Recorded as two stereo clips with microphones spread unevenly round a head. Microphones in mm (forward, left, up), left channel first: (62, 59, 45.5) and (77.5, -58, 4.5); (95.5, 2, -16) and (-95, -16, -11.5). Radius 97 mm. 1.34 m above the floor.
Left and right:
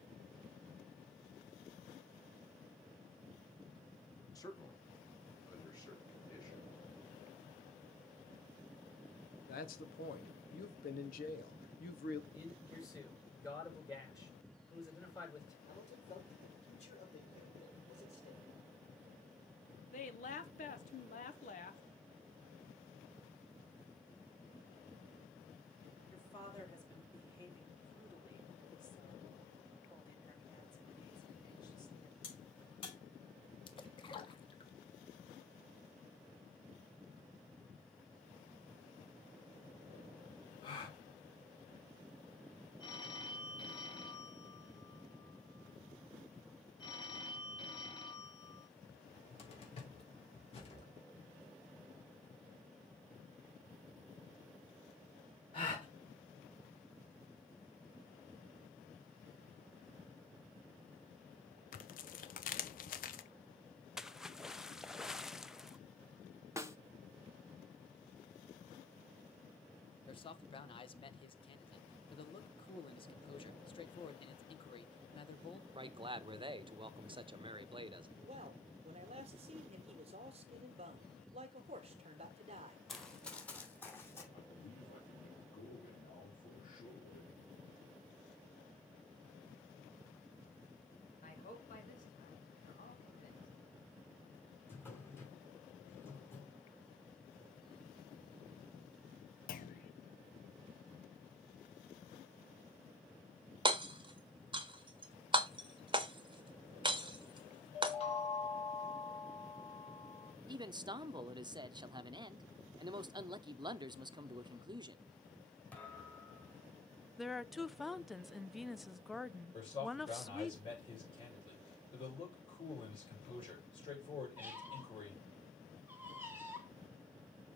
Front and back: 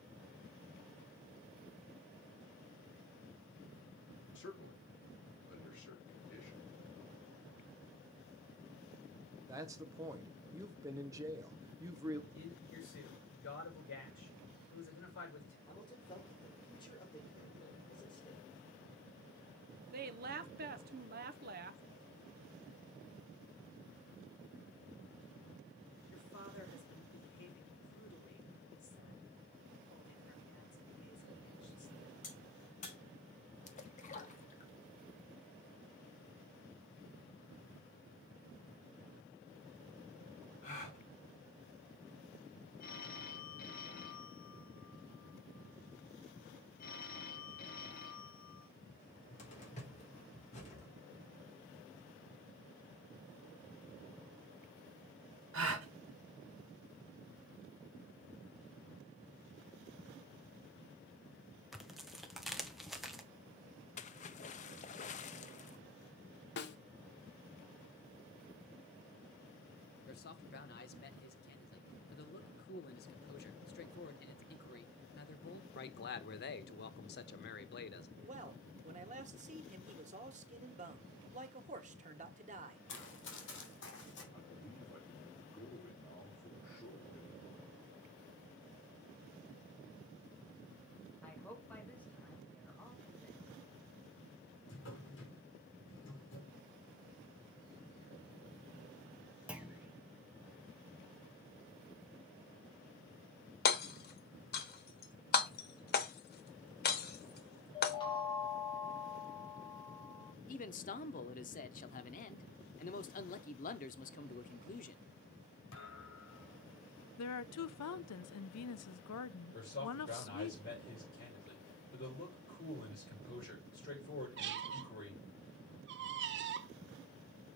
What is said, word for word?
Certainly, under certain conditions. That's the point. You've been in jail. You've really... Hirsu, god of Lagash, who was identified with... Hamilton felt the future of the kingdom was at stake. They laugh best who laugh, laugh. Your father has been behaving brutally, he said, holding her hands and gazing anxiously. Her soft brown eyes met his candidly, with a look cool in its composure, straightforward in its inquiry, neither bold. Right glad were they to welcome such a merry blade as... Well, when I last seen him, he was all skin and bone, like a horse turned out to die. I believe I can go in now for sure. I hope by this time we are all convinced. Even Stamboul, it is said, shall have an end, and the most unlucky blunders must come to a conclusion. There are two fountains in Venus's garden. Her soft One brown sweet... eyes met his candidly, with a look cool in his composure, straightforward in its inquiry.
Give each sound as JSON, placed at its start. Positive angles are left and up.
{"t": 4.3, "sound": "a man speaking", "azimuth_deg": 40, "distance_m": 2.5}
{"t": 9.5, "sound": "a man speaking", "azimuth_deg": 110, "distance_m": 1.1}
{"t": 12.3, "sound": "a man speaking", "azimuth_deg": 35, "distance_m": 5.0}
{"t": 15.7, "sound": "a man speaking", "azimuth_deg": 75, "distance_m": 4.5}
{"t": 19.9, "sound": "a woman speaking", "azimuth_deg": 145, "distance_m": 0.8}
{"t": 26.1, "sound": "a woman speaking", "azimuth_deg": 40, "distance_m": 4.0}
{"t": 32.2, "sound": "a crack", "azimuth_deg": 60, "distance_m": 4.0}
{"t": 33.7, "sound": "a splash", "azimuth_deg": 60, "distance_m": 1.5}
{"t": 40.6, "sound": "a gasp", "azimuth_deg": 60, "distance_m": 4.0}
{"t": 42.8, "sound": "a phone ringing", "azimuth_deg": 50, "distance_m": 1.7}
{"t": 48.9, "sound": "a cupboard door", "azimuth_deg": 60, "distance_m": 3.5}
{"t": 55.5, "sound": "a gasp", "azimuth_deg": 160, "distance_m": 1.7}
{"t": 61.7, "sound": "tearing paper", "azimuth_deg": 95, "distance_m": 1.0}
{"t": 64.0, "sound": "a splash", "azimuth_deg": -20, "distance_m": 0.6}
{"t": 66.6, "sound": "a snare drum", "azimuth_deg": -25, "distance_m": 0.9}
{"t": 70.1, "sound": "a man speaking", "azimuth_deg": 45, "distance_m": 1.1}
{"t": 75.8, "sound": "a man speaking", "azimuth_deg": -30, "distance_m": 1.0}
{"t": 78.2, "sound": "a man speaking", "azimuth_deg": -120, "distance_m": 1.3}
{"t": 82.9, "sound": "running footsteps", "azimuth_deg": 15, "distance_m": 2.5}
{"t": 84.3, "sound": "a man speaking", "azimuth_deg": 80, "distance_m": 3.0}
{"t": 91.2, "sound": "a man speaking", "azimuth_deg": 90, "distance_m": 3.0}
{"t": 94.7, "sound": "a drawer", "azimuth_deg": 30, "distance_m": 3.5}
{"t": 99.5, "sound": "a clunk", "azimuth_deg": 100, "distance_m": 0.8}
{"t": 103.7, "sound": "hammering", "azimuth_deg": -25, "distance_m": 1.1}
{"t": 107.7, "sound": "a chime", "azimuth_deg": 75, "distance_m": 1.7}
{"t": 110.5, "sound": "a man speaking", "azimuth_deg": -40, "distance_m": 0.8}
{"t": 115.7, "sound": "a thud", "azimuth_deg": 25, "distance_m": 4.0}
{"t": 117.2, "sound": "a woman speaking", "azimuth_deg": 5, "distance_m": 0.6}
{"t": 119.5, "sound": "a man speaking", "azimuth_deg": 50, "distance_m": 5.5}
{"t": 124.4, "sound": "a squeak", "azimuth_deg": -175, "distance_m": 0.6}